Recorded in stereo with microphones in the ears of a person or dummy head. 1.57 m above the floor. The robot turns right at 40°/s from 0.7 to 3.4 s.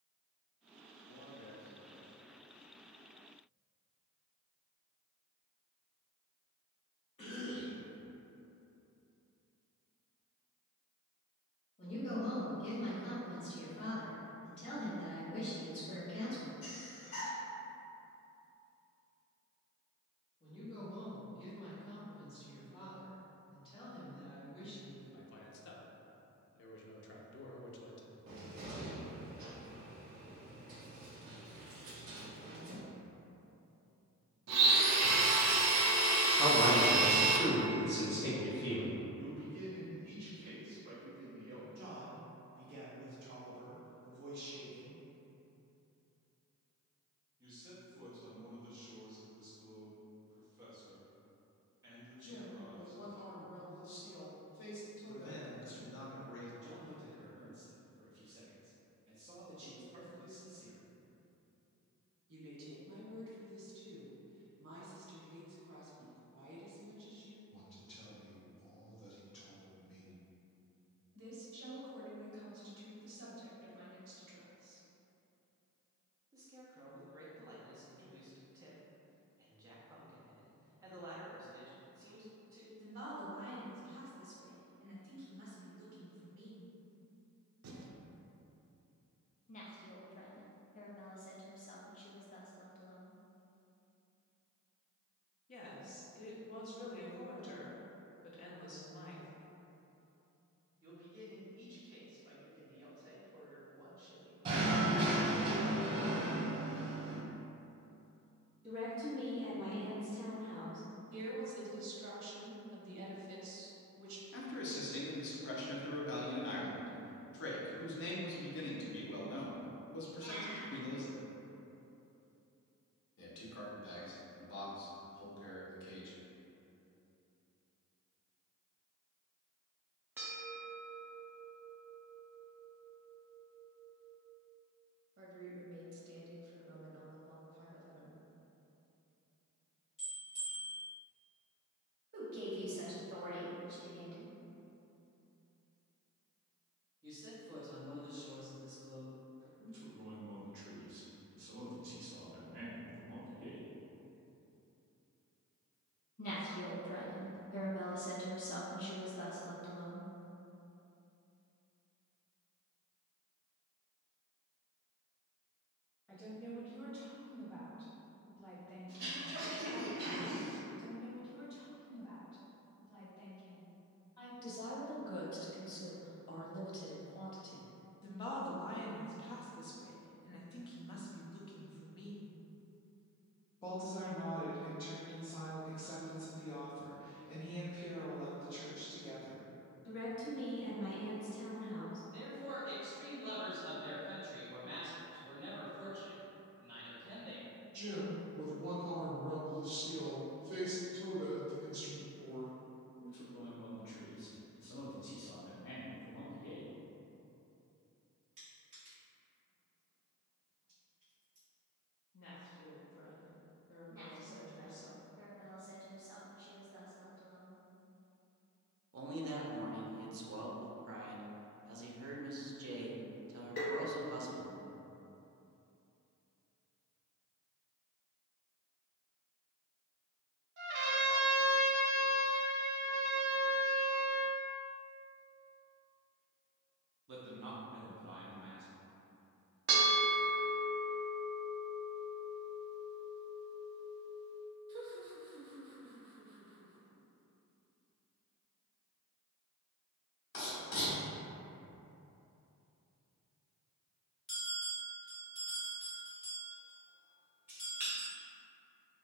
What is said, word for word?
When you go home, give my compliments to your father and tell him that I wish he would square accounts with me. When you go home, give my compliments to your father and tell him that I wish he would. I glanced up. There was no trapdoor which led to the basement. How life has improved since Inca Field. You'll begin in each case by giving me your... John, began Ruth Tolliver, her voice shaking. You set foot on one of the shores of this globe, Professor Andrew Jim, Croft. With one arm around Lucille, faced toward the... Then Mister Namagrave John looked at her earnestly for a few seconds and saw that she was perfectly sincere. You may take my word for this, too. My sister hates Crosby quite as much as you. Want to tell you all that he told me. This shall accordingly constitute the subject of my next address. The Scarecrow, with great politeness, introduced Tip and Jack Pumpkinhead, and the latter personage seemed to... The law required me to hunt this way, and I think he must be looking for me. Nasty old dragon, Arabella said to herself when she was thus left alone. Yes, it was really a corridor, but endless in length. You'll begin in each case by giving the outside corridor one shilling. Direct to me at my aunt's townhouse. Here was the destruction of the edifice, which... After assisting in the suppression of the rebellion in Ireland, Drake, whose name was beginning to be well known, was presented to Queen Elizabeth. They had two carpet bags, a box, a whole parrot, and a cage. Marguerite remained standing for a moment on the long parlor lawn. Who gave you such authority? She demanded. You set foot on one of the shores of this globe. The roots were growing among the trees. The soil of the seesaw had been abandoned for long ago. Nasty old dragon, Arabella said to herself when she was thus left alone. I don't know what you're talking about, replied Thankin. I don't know what you're talking about, replied Thankin. Desirable goods to consume are limited in quantity. The law the lion has passed this way, and I think he must be looking for me. Balthazar nodded in turning silent acceptance of the offer, and he and Piero left the church together. Direct to me at my aunt's townhouse. Therefore, extreme lovers of their country or masters were never fortunate. Neither can they. Jim, with one arm around Lucille, faced Toda at the instrument board. The roots were growing among the trees. The soil of the seesaw had been abandoned for long ago. Nasty old dragon, Arabella said to herself. Arabella said to herself when she was thus left alone. Only that morning he had swelled with pride as he heard Missus J tell her quarrelsome husband. Let them not know that I am the master.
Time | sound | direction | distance
1.0 | a man speaking | 110° left | 1.4 m
7.2 | a cough | 40° left (ahead or behind) | 1.0 m
11.8 | a woman speaking | 40° left (ahead or behind) | 1.5 m
16.6 | breathing | 65° left (ahead or behind) | 1.4 m
20.4 | a woman speaking | 30° left (ahead or behind) | 1.3 m
25.1 | a man speaking | 65° left (ahead or behind) | 0.6 m
28.3 | a cupboard door | 45° right (ahead or behind) | 0.7 m
34.5 | a blender | 75° right (ahead or behind) | 0.6 m
36.4 | a man speaking | 20° left (ahead or behind) | 0.8 m
39.2 | a man speaking | 50° right (ahead or behind) | 1.2 m
41.8 | a man speaking | 50° right (ahead or behind) | 0.9 m
47.4 | a man speaking | 15° right (ahead or behind) | 1.2 m
52.2 | a woman speaking | 75° left (ahead or behind) | 1.1 m
55.1 | a man speaking | 60° left (ahead or behind) | 0.7 m
56.6 | a man speaking | 30° right (ahead or behind) | 0.8 m
62.3 | a woman speaking | 85° right | 1.5 m
67.5 | a man speaking | 40° left (ahead or behind) | 1.4 m
71.1 | a woman speaking | 75° right (ahead or behind) | 1.5 m
76.3 | a man speaking | 20° right (ahead or behind) | 0.7 m
82.8 | a woman speaking | 65° right (ahead or behind) | 1.4 m
87.6 | typing on a keyboard | 75° right (ahead or behind) | 0.5 m
89.5 | a woman speaking | 45° left (ahead or behind) | 0.6 m
95.5 | a woman speaking | 50° left (ahead or behind) | 0.7 m
100.8 | a man speaking | 15° right (ahead or behind) | 1.9 m
104.5 | knocking | 35° right (ahead or behind) | 0.6 m
108.6 | a woman speaking | 10° right (ahead or behind) | 1.6 m
111.1 | a woman speaking | 75° right (ahead or behind) | 0.9 m
114.3 | a man speaking | 70° left (ahead or behind) | 0.7 m
120.2 | a cat meowing | 25° right (ahead or behind) | 1.7 m
123.2 | a man speaking | 75° left (ahead or behind) | 1.0 m
130.2 | a bell | 5° right (ahead or behind) | 0.8 m
135.2 | a woman speaking | 80° right | 1.0 m
140.0 | a bell | 35° left (ahead or behind) | 1.3 m
142.1 | a woman speaking | 45° right (ahead or behind) | 1.1 m
147.0 | a man speaking | 15° right (ahead or behind) | 1.7 m
149.6 | a man speaking | 65° right (ahead or behind) | 1.2 m
156.2 | a woman speaking | 40° left (ahead or behind) | 1.1 m
166.1 | a woman speaking | 10° left (ahead or behind) | 0.9 m
168.9 | throat clearing | 55° right (ahead or behind) | 0.9 m
170.7 | a woman speaking | 25° left (ahead or behind) | 2.0 m
174.4 | a woman speaking | 50° left (ahead or behind) | 0.9 m
178.0 | a woman speaking | 30° left (ahead or behind) | 0.6 m
183.6 | a woman speaking | 30° left (ahead or behind) | 0.6 m
189.8 | a woman speaking | 60° left (ahead or behind) | 1.6 m
192.1 | a man speaking | 10° right (ahead or behind) | 1.1 m
197.7 | a woman speaking | 65° right (ahead or behind) | 1.4 m
203.0 | a man speaking | 85° left | 0.8 m
208.4 | crushing | 40° right (ahead or behind) | 1.4 m
212.1 | a woman speaking | 60° left (ahead or behind) | 0.7 m
213.9 | a woman speaking | 15° right (ahead or behind) | 0.9 m
218.9 | a man speaking | 80° right | 0.7 m
223.6 | tapping | 55° left (ahead or behind) | 1.2 m
230.6 | a trumpet | 65° right (ahead or behind) | 0.8 m
237.1 | a man speaking | 70° right (ahead or behind) | 0.6 m
239.7 | a bell | 60° right (ahead or behind) | 0.7 m
244.7 | laughter | 50° right (ahead or behind) | 0.5 m
250.3 | writing | 60° left (ahead or behind) | 1.7 m
254.3 | a bell | centre (ahead or behind) | 1.1 m
257.5 | a camera shutter | 10° right (ahead or behind) | 1.0 m